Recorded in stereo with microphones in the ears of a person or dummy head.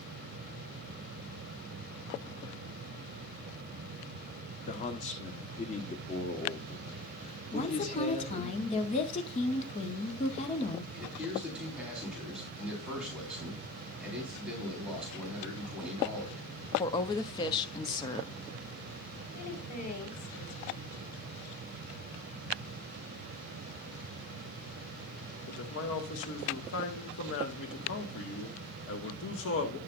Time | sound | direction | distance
4.7 | a man speaking | 40° left (ahead or behind) | 1.2 m
7.5 | a woman speaking | 40° left (ahead or behind) | 1.6 m
10.9 | a man speaking | centre (ahead or behind) | 4.5 m
16.8 | a woman speaking | 25° left (ahead or behind) | 0.8 m
19.3 | a woman speaking | 45° left (ahead or behind) | 2.5 m
25.5 | a man speaking | 75° left (ahead or behind) | 1.9 m